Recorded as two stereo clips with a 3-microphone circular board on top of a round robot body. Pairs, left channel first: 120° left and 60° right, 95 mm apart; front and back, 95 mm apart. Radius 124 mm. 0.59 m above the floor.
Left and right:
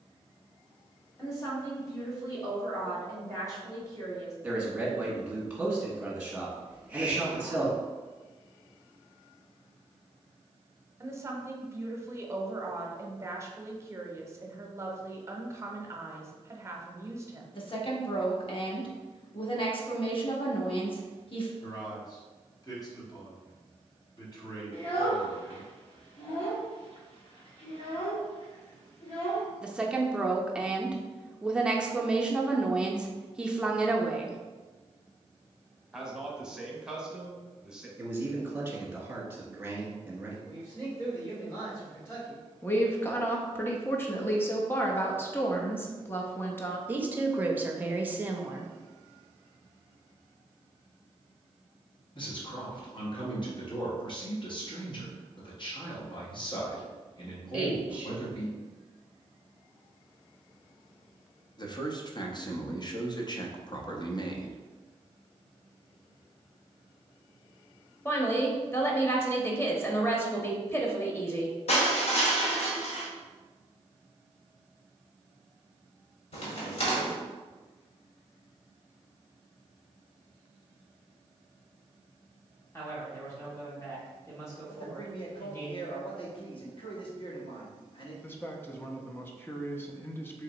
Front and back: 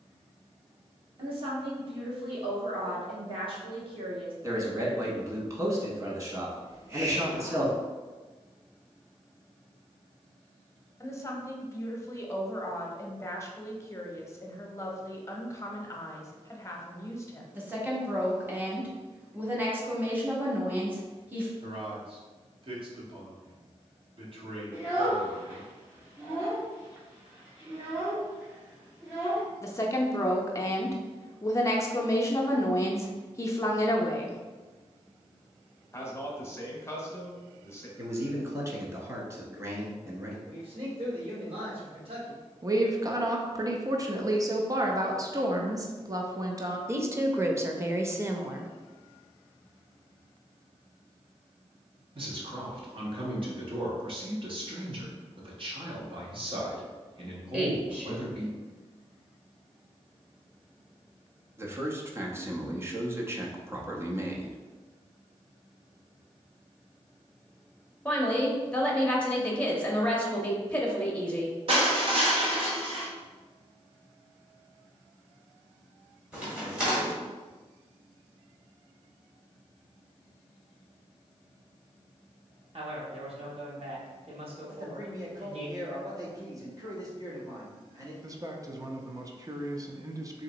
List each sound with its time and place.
1.2 s a woman speaking: 175° left, 1.8 m
4.4 s a man speaking: 135° right, 1.5 m
6.7 s a hiss: 130° right, 1.0 m
11.0 s a woman speaking: 30° right, 1.0 m
17.5 s a woman speaking: 110° left, 1.2 m
21.6 s a man speaking: 165° left, 1.5 m
24.7 s a child speaking: 115° left, 1.1 m
29.6 s a woman speaking: 15° left, 0.7 m
35.9 s a man speaking: 15° left, 1.3 m
38.0 s a man speaking: 130° right, 1.4 m
40.5 s a man speaking: 175° right, 1.9 m
42.6 s a woman speaking: 170° left, 0.7 m
46.9 s a woman speaking: 125° right, 0.7 m
52.1 s a man speaking: 155° left, 1.4 m
57.5 s a woman speaking: 120° right, 0.9 m
61.6 s a man speaking: 125° left, 0.8 m
68.0 s a woman speaking: 70° left, 1.1 m
71.7 s crushing: 140° left, 0.7 m
76.3 s a crack: 100° left, 1.5 m
82.7 s a man speaking: straight behind, 1.5 m
84.7 s a man speaking: 135° left, 1.4 m
88.2 s a man speaking: 170° left, 0.7 m